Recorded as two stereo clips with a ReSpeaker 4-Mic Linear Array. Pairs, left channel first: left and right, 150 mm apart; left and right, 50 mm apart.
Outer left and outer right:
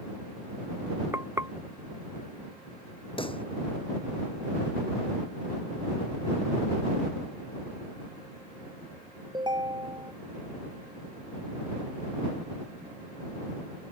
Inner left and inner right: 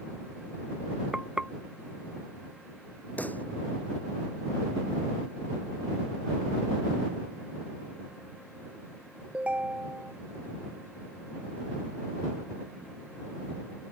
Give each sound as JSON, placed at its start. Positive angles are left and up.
{"t": 1.1, "sound": "frying", "side_deg": -15}
{"t": 3.2, "sound": "a pop", "side_deg": 35}
{"t": 9.3, "sound": "a ringtone", "side_deg": -30}